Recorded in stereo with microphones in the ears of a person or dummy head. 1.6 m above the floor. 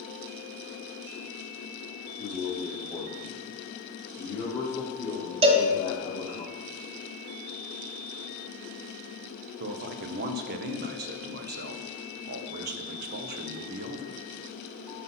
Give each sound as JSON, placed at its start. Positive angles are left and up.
{"t": 2.2, "sound": "a man speaking", "side_deg": 35, "distance_m": 3.0}
{"t": 5.4, "sound": "a cowbell", "side_deg": -30, "distance_m": 0.8}
{"t": 9.6, "sound": "a man speaking", "side_deg": -50, "distance_m": 0.6}